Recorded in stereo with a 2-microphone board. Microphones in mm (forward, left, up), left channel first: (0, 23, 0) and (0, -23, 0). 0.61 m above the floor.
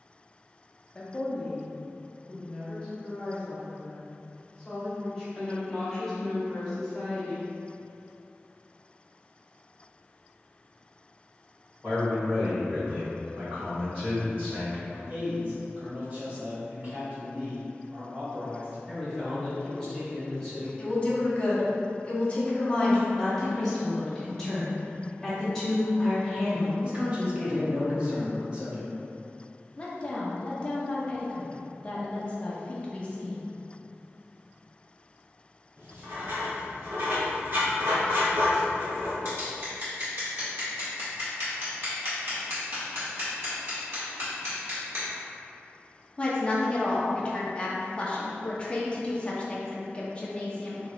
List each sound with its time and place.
0.9 s a woman speaking: 15° left (ahead or behind), 0.7 m; by 5.2 s centre (ahead or behind), 2.0 m
5.3 s a woman speaking: centre (ahead or behind), 1.9 m
11.8 s a man speaking: 35° right (ahead or behind), 1.9 m
14.9 s a man speaking: 40° right (ahead or behind), 1.8 m
18.9 s a man speaking: 5° left (ahead or behind), 1.9 m
20.8 s a woman speaking: 25° left (ahead or behind), 0.7 m
23.2 s a woman speaking: centre (ahead or behind), 1.1 m
26.8 s a man speaking: 25° right (ahead or behind), 0.8 m
29.8 s a woman speaking: 25° left (ahead or behind), 0.6 m
35.8 s writing: 50° right (ahead or behind), 0.9 m
39.2 s scissors: 65° right (ahead or behind), 1.6 m
46.2 s a woman speaking: 20° left (ahead or behind), 0.6 m